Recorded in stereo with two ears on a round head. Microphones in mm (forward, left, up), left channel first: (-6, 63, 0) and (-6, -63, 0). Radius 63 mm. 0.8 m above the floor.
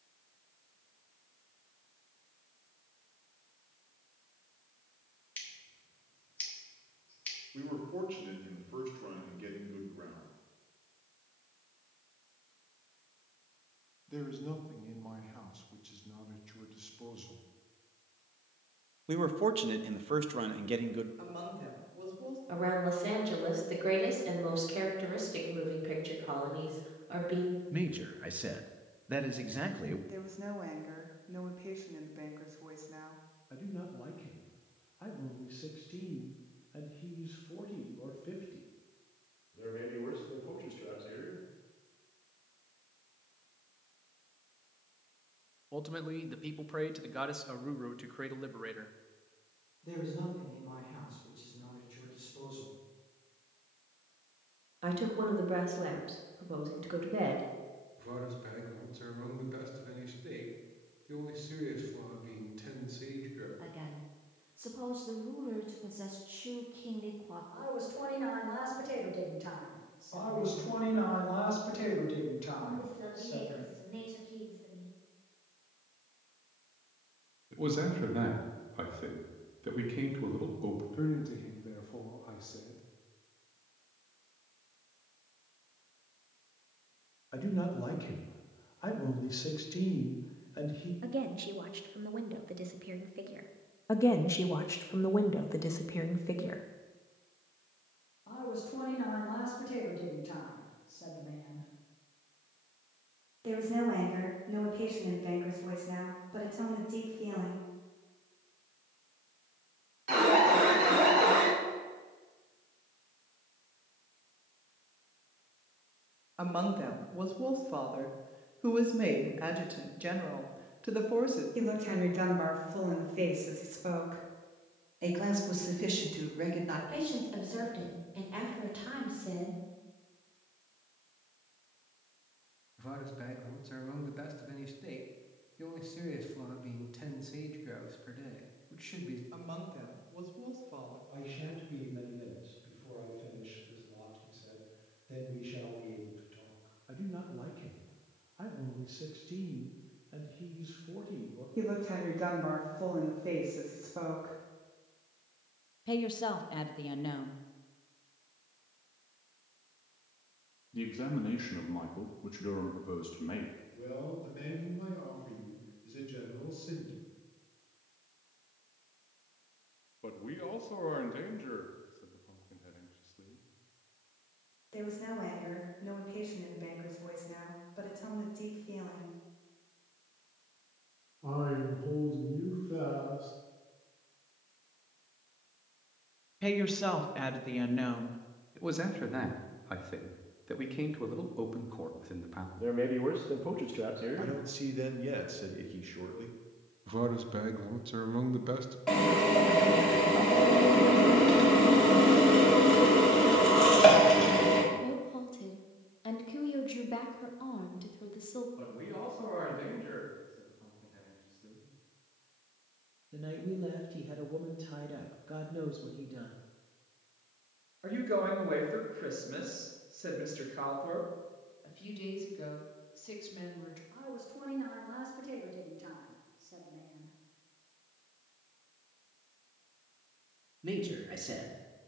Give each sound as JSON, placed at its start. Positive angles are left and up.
{"t": 5.4, "sound": "scissors", "side_deg": 15, "distance_m": 1.5}
{"t": 7.5, "sound": "a man speaking", "side_deg": -65, "distance_m": 1.8}
{"t": 14.1, "sound": "a man speaking", "side_deg": -5, "distance_m": 1.0}
{"t": 19.1, "sound": "a man speaking", "side_deg": -45, "distance_m": 0.5}
{"t": 21.2, "sound": "a woman speaking", "side_deg": -60, "distance_m": 2.5}
{"t": 22.5, "sound": "a woman speaking", "side_deg": -45, "distance_m": 2.0}
{"t": 27.7, "sound": "a man speaking", "side_deg": -10, "distance_m": 0.6}
{"t": 30.1, "sound": "a woman speaking", "side_deg": -20, "distance_m": 1.0}
{"t": 33.5, "sound": "a man speaking", "side_deg": 10, "distance_m": 0.9}
{"t": 39.5, "sound": "a man speaking", "side_deg": 30, "distance_m": 4.0}
{"t": 45.7, "sound": "a man speaking", "side_deg": -5, "distance_m": 0.6}
{"t": 49.8, "sound": "a man speaking", "side_deg": 35, "distance_m": 3.0}
{"t": 54.8, "sound": "a woman speaking", "side_deg": -45, "distance_m": 1.4}
{"t": 58.0, "sound": "a man speaking", "side_deg": -70, "distance_m": 2.0}
{"t": 63.6, "sound": "a woman speaking", "side_deg": -15, "distance_m": 0.9}
{"t": 67.5, "sound": "a woman speaking", "side_deg": -60, "distance_m": 3.0}
{"t": 70.1, "sound": "a woman speaking", "side_deg": 55, "distance_m": 3.0}
{"t": 72.6, "sound": "a woman speaking", "side_deg": -60, "distance_m": 2.0}
{"t": 77.5, "sound": "a man speaking", "side_deg": -40, "distance_m": 1.3}
{"t": 80.9, "sound": "a man speaking", "side_deg": 30, "distance_m": 0.8}
{"t": 87.3, "sound": "a man speaking", "side_deg": 25, "distance_m": 0.9}
{"t": 91.0, "sound": "a woman speaking", "side_deg": -65, "distance_m": 0.8}
{"t": 93.9, "sound": "a woman speaking", "side_deg": 20, "distance_m": 0.6}
{"t": 98.3, "sound": "a woman speaking", "side_deg": 40, "distance_m": 1.6}
{"t": 103.4, "sound": "a woman speaking", "side_deg": -35, "distance_m": 2.0}
{"t": 110.1, "sound": "an alarm", "side_deg": -60, "distance_m": 3.5}
{"t": 116.4, "sound": "a woman speaking", "side_deg": -10, "distance_m": 1.0}
{"t": 121.5, "sound": "a woman speaking", "side_deg": -50, "distance_m": 1.6}
{"t": 125.0, "sound": "a woman speaking", "side_deg": -60, "distance_m": 1.8}
{"t": 126.9, "sound": "a woman speaking", "side_deg": -10, "distance_m": 3.0}
{"t": 132.8, "sound": "a man speaking", "side_deg": 5, "distance_m": 1.4}
{"t": 139.3, "sound": "a woman speaking", "side_deg": -50, "distance_m": 1.4}
{"t": 141.1, "sound": "a man speaking", "side_deg": -45, "distance_m": 4.0}
{"t": 146.9, "sound": "a man speaking", "side_deg": -30, "distance_m": 1.0}
{"t": 151.6, "sound": "a woman speaking", "side_deg": -25, "distance_m": 1.0}
{"t": 155.9, "sound": "a woman speaking", "side_deg": 30, "distance_m": 0.5}
{"t": 160.7, "sound": "a man speaking", "side_deg": 35, "distance_m": 0.6}
{"t": 163.7, "sound": "a man speaking", "side_deg": 65, "distance_m": 2.5}
{"t": 170.0, "sound": "a man speaking", "side_deg": 50, "distance_m": 0.8}
{"t": 174.7, "sound": "a woman speaking", "side_deg": 30, "distance_m": 3.0}
{"t": 181.2, "sound": "a man speaking", "side_deg": -20, "distance_m": 2.5}
{"t": 186.4, "sound": "a woman speaking", "side_deg": 5, "distance_m": 0.7}
{"t": 188.6, "sound": "a man speaking", "side_deg": -5, "distance_m": 0.8}
{"t": 192.6, "sound": "a man speaking", "side_deg": -15, "distance_m": 0.6}
{"t": 194.2, "sound": "a man speaking", "side_deg": -50, "distance_m": 1.0}
{"t": 196.9, "sound": "a man speaking", "side_deg": -40, "distance_m": 0.6}
{"t": 198.9, "sound": "a drill", "side_deg": 5, "distance_m": 2.0}
{"t": 204.7, "sound": "a woman speaking", "side_deg": 35, "distance_m": 0.9}
{"t": 208.6, "sound": "a man speaking", "side_deg": 10, "distance_m": 4.5}
{"t": 213.1, "sound": "a woman speaking", "side_deg": -35, "distance_m": 0.7}
{"t": 217.8, "sound": "a woman speaking", "side_deg": -65, "distance_m": 1.4}
{"t": 221.6, "sound": "a woman speaking", "side_deg": 40, "distance_m": 1.8}
{"t": 223.9, "sound": "a woman speaking", "side_deg": -55, "distance_m": 1.5}
{"t": 230.6, "sound": "a man speaking", "side_deg": -30, "distance_m": 1.4}